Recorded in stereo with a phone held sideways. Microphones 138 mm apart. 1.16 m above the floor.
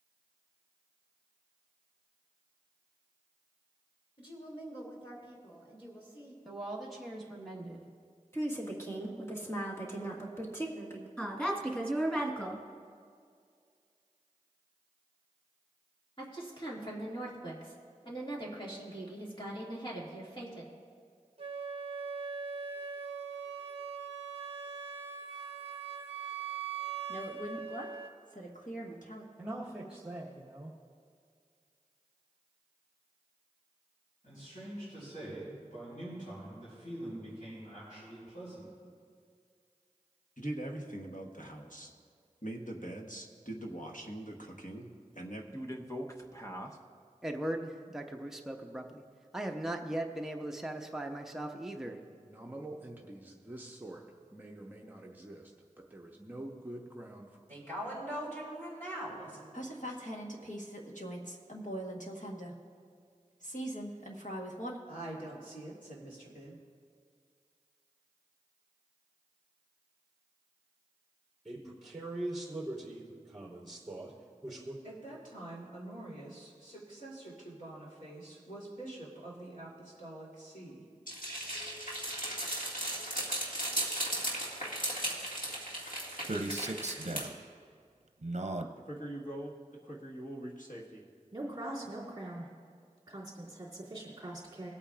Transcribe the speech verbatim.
But you will mingle with our people, and you will see. Though all the chairs were mended. True, said the king, with a smile that did not look particularly. Ah, that's because you were radical. I've just come from the Northwicks, and another crushing beauty has got in ahead of your Phaeton. No, it wouldn't work, said a clear metallic. And I'll fix that, you know. And strange to say, by noontime the feeling became actually pleasant. You did everything about the house. Made the beds, did the washing, the cooking, and then you would invoke the path. Edward, Doctor Bruce spoke abruptly, I have not yet been able to satisfy myself either. Nominal entities of this sort may or may not exist, but there is no good ground for... Think I'll indulge in one now. Cut a fat hen into pieces at the joints and boil until tender. Season and fry with one. I don't see it, said Mister Bibb. A precarious liberty, the Commons thought, which would... At that time, Honorius, successor to Boniface, was bishop of the Apostolic See. Thirty-six down. Nod. The quicker you go, the quicker you will reach safety. No cross, no crown. Constance had sufficient cross to carry.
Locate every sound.
4.2 s a woman speaking: 40° left (ahead or behind), 2.5 m
6.5 s a woman speaking: centre (ahead or behind), 1.4 m
8.3 s a woman speaking: 20° left (ahead or behind), 1.9 m
11.2 s a woman speaking: 10° left (ahead or behind), 1.6 m
16.2 s a woman speaking: 35° left (ahead or behind), 2.5 m
21.4 s a flute: 45° right (ahead or behind), 0.7 m
27.1 s a woman speaking: 70° left (ahead or behind), 1.4 m
29.4 s a man speaking: 5° right (ahead or behind), 1.3 m
34.2 s a man speaking: 80° left, 4.5 m
40.4 s a man speaking: 70° left (ahead or behind), 1.1 m
45.5 s a man speaking: 25° left (ahead or behind), 1.0 m
47.2 s a man speaking: centre (ahead or behind), 0.7 m
52.2 s a man speaking: 10° right (ahead or behind), 0.8 m
57.5 s a woman speaking: 15° left (ahead or behind), 4 m
59.5 s a woman speaking: 65° left (ahead or behind), 1.4 m
64.9 s a woman speaking: 85° left, 3 m
71.5 s a man speaking: 5° left (ahead or behind), 3 m
74.8 s a woman speaking: 75° left (ahead or behind), 3.5 m
81.1 s frying: 80° left, 2.0 m
86.3 s a man speaking: 55° right (ahead or behind), 0.5 m
88.8 s a man speaking: 70° left (ahead or behind), 1.7 m
91.3 s a woman speaking: 30° right (ahead or behind), 3 m